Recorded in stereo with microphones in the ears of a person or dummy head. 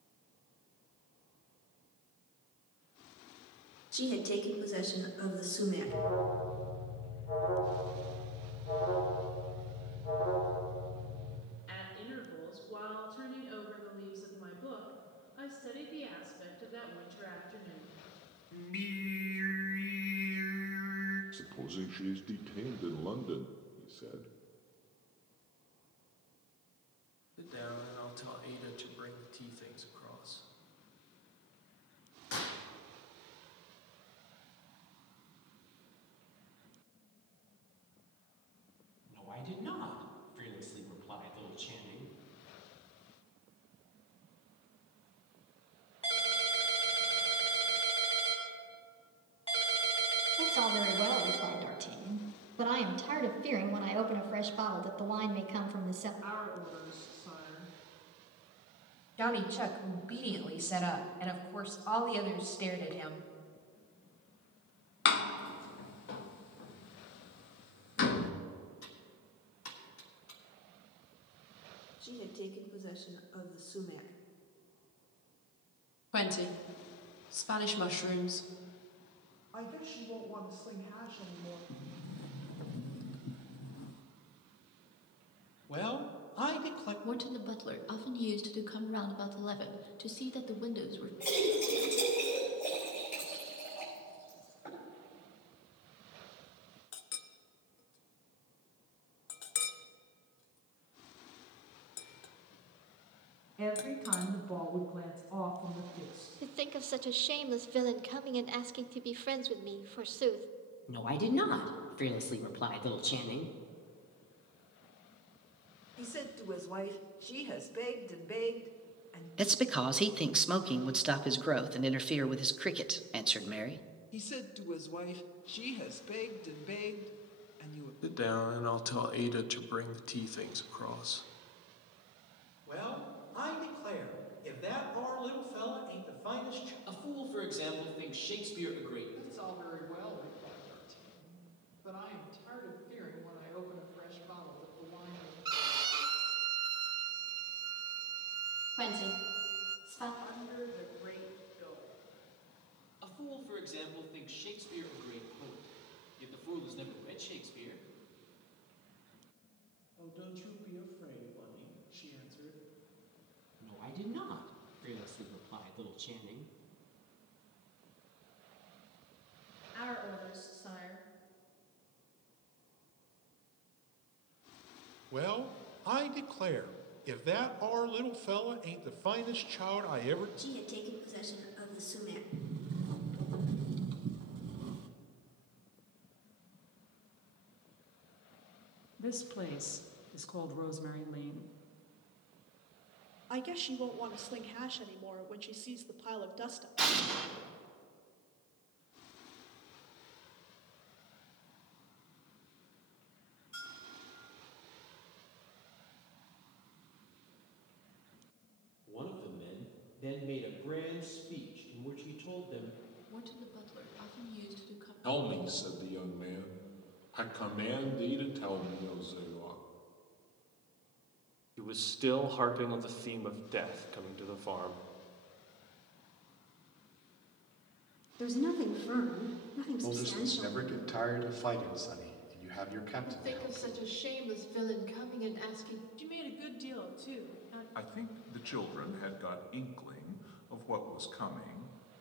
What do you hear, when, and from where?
3.9 s a woman speaking: 55° left (ahead or behind), 1.2 m
5.8 s an alarm: 55° left (ahead or behind), 4 m
11.7 s a woman speaking: 60° left (ahead or behind), 2.5 m
18.5 s singing: 55° left (ahead or behind), 0.9 m
21.3 s a man speaking: 5° right (ahead or behind), 0.5 m
27.4 s a man speaking: 70° left (ahead or behind), 1.2 m
32.3 s a gunshot: 70° left (ahead or behind), 1.2 m
39.1 s a woman speaking: 30° left (ahead or behind), 3.5 m
46.0 s a ringtone: 25° left (ahead or behind), 1.3 m
50.4 s a woman speaking: 35° right (ahead or behind), 1.5 m
56.2 s a woman speaking: 5° left (ahead or behind), 1.3 m
59.2 s a woman speaking: 10° left (ahead or behind), 1.1 m
65.0 s a door slam: 55° left (ahead or behind), 0.6 m
68.8 s typing on a keyboard: 80° left, 1.7 m
72.0 s a woman speaking: 20° left (ahead or behind), 0.8 m
76.1 s a woman speaking: 80° left, 1.2 m
79.5 s a woman speaking: 15° left (ahead or behind), 1.1 m
81.7 s a sliding door: 55° left (ahead or behind), 0.5 m
85.7 s a man speaking: 35° left (ahead or behind), 1.1 m
87.0 s a woman speaking: 55° left (ahead or behind), 1.1 m
91.2 s a splash: 45° left (ahead or behind), 4.5 m
96.9 s a clink: 60° left (ahead or behind), 0.6 m
103.6 s a woman speaking: 5° left (ahead or behind), 1.3 m
106.4 s a woman speaking: 40° right (ahead or behind), 0.5 m
110.9 s a woman speaking: 45° left (ahead or behind), 0.8 m
116.0 s a woman speaking: 10° left (ahead or behind), 0.8 m
119.4 s a man speaking: centre (ahead or behind), 0.5 m
124.1 s a woman speaking: 40° left (ahead or behind), 0.7 m
128.0 s a man speaking: 85° left, 0.6 m
132.7 s a man speaking: 60° left (ahead or behind), 4.5 m
136.9 s a man speaking: 50° left (ahead or behind), 3 m
139.2 s a woman speaking: 75° left (ahead or behind), 4 m
145.4 s a violin: 20° right (ahead or behind), 0.7 m
148.8 s a woman speaking: 20° left (ahead or behind), 3 m
150.2 s a woman speaking: 70° left (ahead or behind), 2.0 m
153.0 s a man speaking: 40° left (ahead or behind), 3 m
160.0 s a woman speaking: 20° left (ahead or behind), 1.8 m
163.6 s a woman speaking: 50° right (ahead or behind), 1.0 m
169.7 s a woman speaking: 10° left (ahead or behind), 2 m
175.1 s a man speaking: 55° right (ahead or behind), 0.6 m
180.4 s a woman speaking: 55° left (ahead or behind), 2.5 m
182.3 s a sliding door: 50° right (ahead or behind), 0.9 m
189.0 s a woman speaking: 50° left (ahead or behind), 0.7 m
193.3 s a woman speaking: 30° right (ahead or behind), 0.7 m
196.8 s an explosion: centre (ahead or behind), 1.6 m
203.5 s a bell: 25° left (ahead or behind), 2 m
208.9 s a man speaking: 30° left (ahead or behind), 0.9 m
213.1 s a woman speaking: 55° left (ahead or behind), 1.8 m
215.0 s a man speaking: 25° left (ahead or behind), 1.5 m
221.6 s a man speaking: 20° right (ahead or behind), 0.7 m
228.2 s a woman speaking: 25° left (ahead or behind), 2.5 m
229.8 s a man speaking: 20° left (ahead or behind), 2.5 m
233.1 s a woman speaking: 55° left (ahead or behind), 1.3 m
236.0 s a woman speaking: 45° left (ahead or behind), 1.1 m
237.8 s a man speaking: 70° left (ahead or behind), 0.9 m